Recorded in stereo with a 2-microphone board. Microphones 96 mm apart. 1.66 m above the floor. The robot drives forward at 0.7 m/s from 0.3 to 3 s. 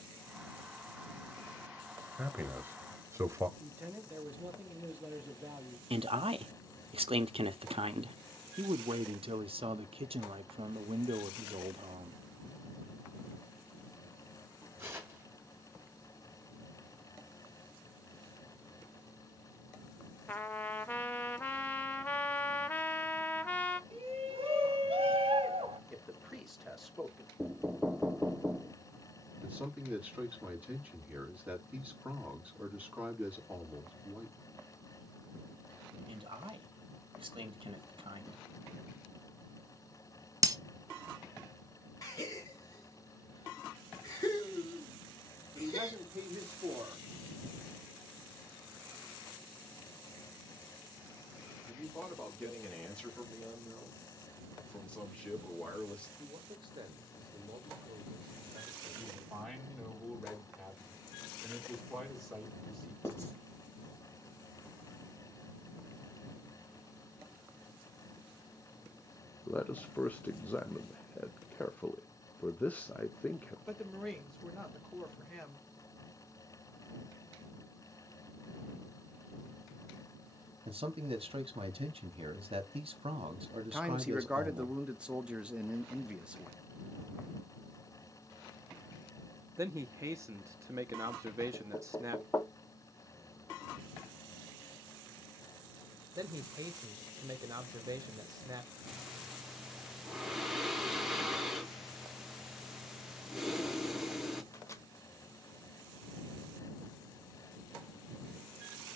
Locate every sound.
2.2 s a man speaking: 15° right (ahead or behind), 1.2 m; by 3.5 s 30° right (ahead or behind), 0.6 m
3.6 s a man speaking: 20° right (ahead or behind), 1.6 m
5.9 s a man speaking: 75° right (ahead or behind), 0.8 m
8.6 s a man speaking: 75° right (ahead or behind), 0.7 m
14.8 s tearing paper: 25° right (ahead or behind), 1.8 m
20.3 s a trumpet: 15° left (ahead or behind), 0.6 m
23.9 s a shout: 70° right (ahead or behind), 1.6 m
25.9 s a man speaking: centre (ahead or behind), 1.7 m
27.4 s knocking: 10° right (ahead or behind), 0.7 m
29.4 s a man speaking: 15° right (ahead or behind), 2.5 m
36.1 s a man speaking: 60° right (ahead or behind), 1.8 m
40.4 s breaking glass: 35° right (ahead or behind), 1.1 m
42.0 s a gasp: 35° left (ahead or behind), 4 m
45.5 s a man speaking: 25° right (ahead or behind), 2.5 m
51.7 s a man speaking: 10° left (ahead or behind), 3 m
56.2 s a man speaking: 50° right (ahead or behind), 2.5 m
59.0 s a man speaking: 5° left (ahead or behind), 4 m
63.0 s writing: 25° left (ahead or behind), 2.5 m
69.5 s a man speaking: 15° left (ahead or behind), 0.5 m
73.7 s a woman speaking: 5° left (ahead or behind), 1.8 m
80.7 s a man speaking: 75° right (ahead or behind), 1.4 m
83.7 s a man speaking: 10° right (ahead or behind), 0.6 m
89.6 s a man speaking: 30° right (ahead or behind), 0.9 m
91.5 s knocking: 25° left (ahead or behind), 1.1 m
96.2 s a man speaking: 40° right (ahead or behind), 0.7 m
98.9 s breathing: 5° right (ahead or behind), 1.2 m
104.5 s a microwave: 30° left (ahead or behind), 0.9 m